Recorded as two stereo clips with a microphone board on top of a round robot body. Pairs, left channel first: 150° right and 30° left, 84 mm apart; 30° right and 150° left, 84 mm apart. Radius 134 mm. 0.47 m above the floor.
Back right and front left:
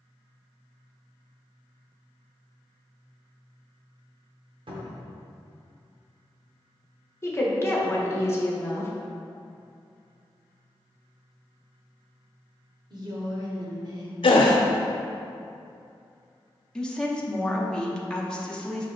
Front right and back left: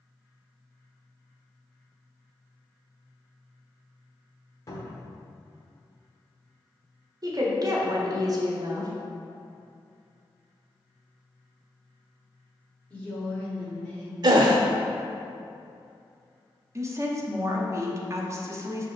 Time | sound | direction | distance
4.7 | a cupboard door | 20° left | 1.0 m
7.2 | a woman speaking | 160° left | 1.1 m
12.9 | a woman speaking | 40° left | 1.9 m
14.2 | a gasp | 170° right | 0.6 m
16.8 | a woman speaking | 135° left | 0.9 m